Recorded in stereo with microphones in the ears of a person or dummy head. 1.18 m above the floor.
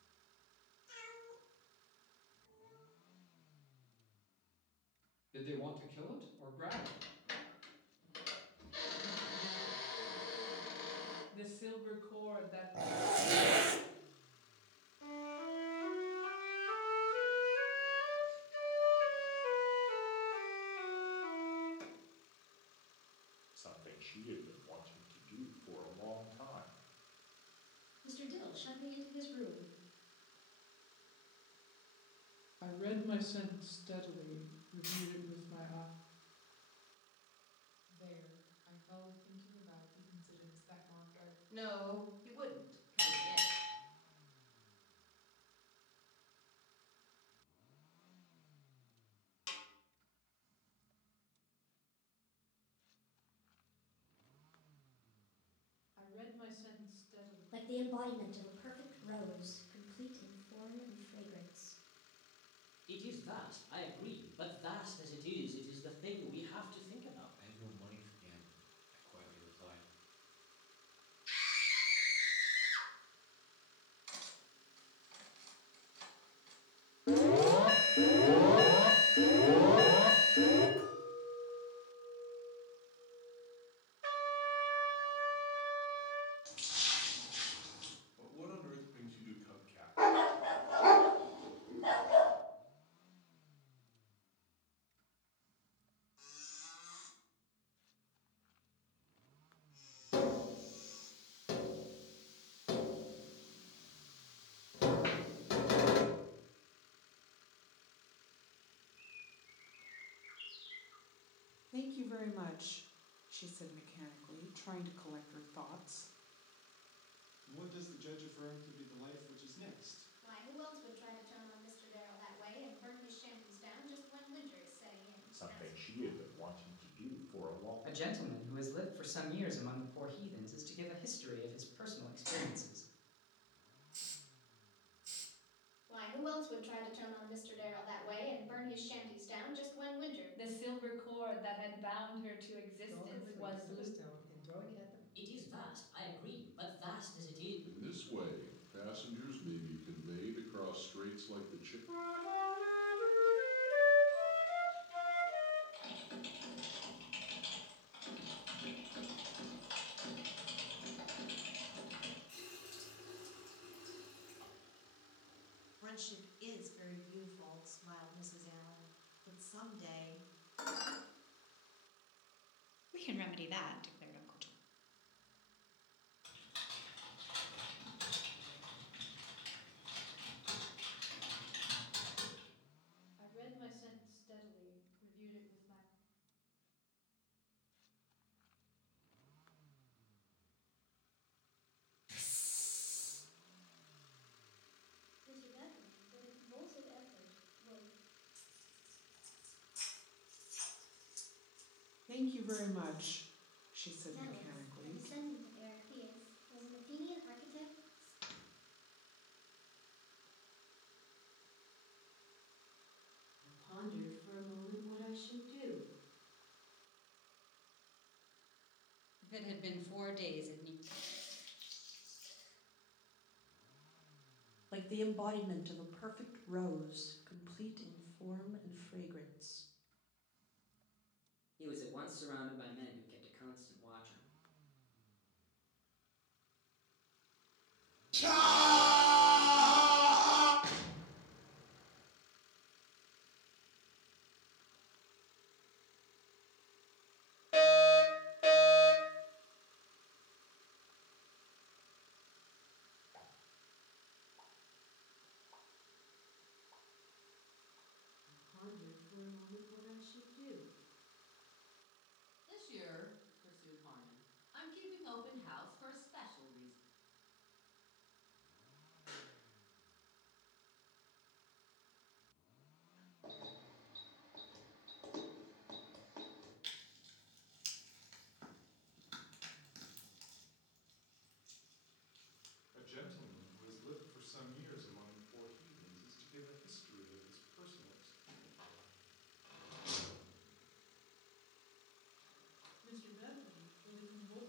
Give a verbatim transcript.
Did they want to kill it or grab it? The silver cord that... Something she had been wanting to do for a long time. Mister Dill shut me into his room. I read my sentence steadily, reviewed it with my eye. There, I fell thinking about the incidents that marked our... No, you wouldn't. Come again. I read my sentence steadily. Like the embodiment of a perfect rose, complete in form and fragrance. It is vast, I agree, but vast as it is, it is the thing we have to think about. I have no money for gambling, I quietly replied. But what on earth brings you to Cubcap? Thank you very much, she said mechanically, trying to collect her thoughts. What does the judge affirm to be the life which is next? Why, who else would try to turn on Mister Darrell that way and burn his shanties down just when winter is setting in? Something she had been wanting to do for a long time. A gentleman who has lived for some years among the poor heathens is to give a history of his personal experiences. Why, who else would try to turn on Mister Darrell that way and burn his shanties down just one winter? The silver cord that had bound her to existence was bluestone and throwing at them. It is vast, I agree, but vast as it is. In this way, passengers may be conveyed across straits like the Chip. Friendship is very beautiful, smiled Missus Allen, but someday... We can remedy that, declared Uncle John. I read my sentence steadily, reviewed it with my... Thank you very much, she said Dallas, mechanically. The descendant of Heraclius, was an Athenian architect. I pondered for a moment what I should do. If it had been four days, it need. Like the embodiment of a perfect rose, complete in form and fragrance. He was at once surrounded by men who kept a constant watch on him. I pondered for a moment what I should do. This year, pursued Harmon, I'm keeping open house for a special reason. A gentleman who has lived for some years among the poor heathens is to give a history of his personal experience. Mister Beverly,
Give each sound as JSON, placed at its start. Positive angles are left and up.
{"t": 0.9, "sound": "a cat meowing", "side_deg": 55, "distance_m": 1.2}
{"t": 5.3, "sound": "a man speaking", "side_deg": 45, "distance_m": 2.0}
{"t": 6.7, "sound": "a squeak", "side_deg": 50, "distance_m": 1.9}
{"t": 11.3, "sound": "a woman speaking", "side_deg": 60, "distance_m": 1.2}
{"t": 12.7, "sound": "a zipper", "side_deg": -65, "distance_m": 0.6}
{"t": 15.0, "sound": "a flute", "side_deg": 50, "distance_m": 1.0}
{"t": 21.8, "sound": "a clap", "side_deg": 75, "distance_m": 1.5}
{"t": 23.6, "sound": "a man speaking", "side_deg": 25, "distance_m": 0.8}
{"t": 28.0, "sound": "a woman speaking", "side_deg": 85, "distance_m": 2.0}
{"t": 32.6, "sound": "a woman speaking", "side_deg": 25, "distance_m": 0.6}
{"t": 34.8, "sound": "a dropped coin", "side_deg": 45, "distance_m": 1.8}
{"t": 37.9, "sound": "a woman speaking", "side_deg": 60, "distance_m": 1.7}
{"t": 41.5, "sound": "a woman speaking", "side_deg": 0, "distance_m": 2.0}
{"t": 43.0, "sound": "a bell", "side_deg": -10, "distance_m": 0.6}
{"t": 49.5, "sound": "a snare drum", "side_deg": 65, "distance_m": 1.2}
{"t": 56.0, "sound": "a woman speaking", "side_deg": 75, "distance_m": 1.8}
{"t": 57.5, "sound": "a woman speaking", "side_deg": 60, "distance_m": 0.8}
{"t": 62.9, "sound": "a man speaking", "side_deg": 60, "distance_m": 0.7}
{"t": 67.4, "sound": "a man speaking", "side_deg": -10, "distance_m": 0.8}
{"t": 71.3, "sound": "a scream", "side_deg": 40, "distance_m": 2.0}
{"t": 74.1, "sound": "cutlery clinking", "side_deg": -50, "distance_m": 0.9}
{"t": 77.1, "sound": "an alarm", "side_deg": 60, "distance_m": 0.9}
{"t": 80.8, "sound": "a clink", "side_deg": 55, "distance_m": 2.5}
{"t": 84.0, "sound": "a trumpet", "side_deg": -60, "distance_m": 0.6}
{"t": 86.5, "sound": "a splash", "side_deg": -5, "distance_m": 1.3}
{"t": 88.2, "sound": "a man speaking", "side_deg": 45, "distance_m": 2.5}
{"t": 90.0, "sound": "a dog barking", "side_deg": 30, "distance_m": 1.8}
{"t": 96.2, "sound": "a squeak", "side_deg": 80, "distance_m": 0.9}
{"t": 100.1, "sound": "tapping", "side_deg": 65, "distance_m": 0.6}
{"t": 105.0, "sound": "a cupboard door", "side_deg": 15, "distance_m": 1.4}
{"t": 109.0, "sound": "a bird", "side_deg": 35, "distance_m": 2.0}
{"t": 111.7, "sound": "a woman speaking", "side_deg": 15, "distance_m": 0.6}
{"t": 117.5, "sound": "a man speaking", "side_deg": 40, "distance_m": 1.5}
{"t": 120.2, "sound": "a woman speaking", "side_deg": 65, "distance_m": 2.5}
{"t": 125.3, "sound": "a man speaking", "side_deg": 25, "distance_m": 0.6}
{"t": 127.8, "sound": "a man speaking", "side_deg": 65, "distance_m": 1.2}
{"t": 132.2, "sound": "a gunshot", "side_deg": -15, "distance_m": 0.8}
{"t": 133.9, "sound": "a hiss", "side_deg": -40, "distance_m": 0.8}
{"t": 135.9, "sound": "a woman speaking", "side_deg": 20, "distance_m": 2.0}
{"t": 140.3, "sound": "a woman speaking", "side_deg": 30, "distance_m": 1.3}
{"t": 142.9, "sound": "a man speaking", "side_deg": 25, "distance_m": 0.9}
{"t": 145.2, "sound": "a man speaking", "side_deg": 85, "distance_m": 1.9}
{"t": 147.6, "sound": "a man speaking", "side_deg": -35, "distance_m": 0.7}
{"t": 151.9, "sound": "a flute", "side_deg": 25, "distance_m": 1.0}
{"t": 155.7, "sound": "typing on a keyboard", "side_deg": 50, "distance_m": 1.8}
{"t": 162.3, "sound": "a running tap", "side_deg": 45, "distance_m": 1.9}
{"t": 165.8, "sound": "a woman speaking", "side_deg": 70, "distance_m": 1.2}
{"t": 170.6, "sound": "dishes clattering", "side_deg": 80, "distance_m": 0.8}
{"t": 172.9, "sound": "a woman speaking", "side_deg": 40, "distance_m": 0.6}
{"t": 176.2, "sound": "typing on a keyboard", "side_deg": 35, "distance_m": 2.0}
{"t": 183.2, "sound": "a woman speaking", "side_deg": 30, "distance_m": 1.7}
{"t": 192.1, "sound": "a hiss", "side_deg": 40, "distance_m": 1.0}
{"t": 195.2, "sound": "a woman speaking", "side_deg": 15, "distance_m": 2.0}
{"t": 198.3, "sound": "tearing paper", "side_deg": 50, "distance_m": 1.5}
{"t": 202.1, "sound": "a woman speaking", "side_deg": -10, "distance_m": 0.8}
{"t": 204.1, "sound": "a woman speaking", "side_deg": 50, "distance_m": 2.5}
{"t": 208.2, "sound": "snoring", "side_deg": 30, "distance_m": 0.7}
{"t": 213.4, "sound": "a woman speaking", "side_deg": 30, "distance_m": 2.0}
{"t": 219.2, "sound": "a woman speaking", "side_deg": 30, "distance_m": 0.8}
{"t": 220.8, "sound": "a crack", "side_deg": 45, "distance_m": 1.1}
{"t": 224.7, "sound": "a woman speaking", "side_deg": 10, "distance_m": 0.8}
{"t": 231.6, "sound": "a man speaking", "side_deg": 5, "distance_m": 0.7}
{"t": 238.1, "sound": "a scream", "side_deg": -25, "distance_m": 1.0}
{"t": 240.6, "sound": "an explosion", "side_deg": -15, "distance_m": 0.7}
{"t": 247.5, "sound": "a fire alarm", "side_deg": 25, "distance_m": 1.4}
{"t": 253.1, "sound": "a pop", "side_deg": 10, "distance_m": 1.4}
{"t": 258.3, "sound": "a woman speaking", "side_deg": 80, "distance_m": 0.9}
{"t": 262.5, "sound": "a woman speaking", "side_deg": 30, "distance_m": 1.8}
{"t": 269.1, "sound": "a pop", "side_deg": 50, "distance_m": 1.7}
{"t": 273.2, "sound": "keys jangling", "side_deg": -15, "distance_m": 1.1}
{"t": 276.6, "sound": "tearing paper", "side_deg": -35, "distance_m": 0.9}
{"t": 282.7, "sound": "a man speaking", "side_deg": 50, "distance_m": 2.5}
{"t": 288.3, "sound": "a rattle", "side_deg": 30, "distance_m": 0.9}
{"t": 292.8, "sound": "a woman speaking", "side_deg": 60, "distance_m": 2.0}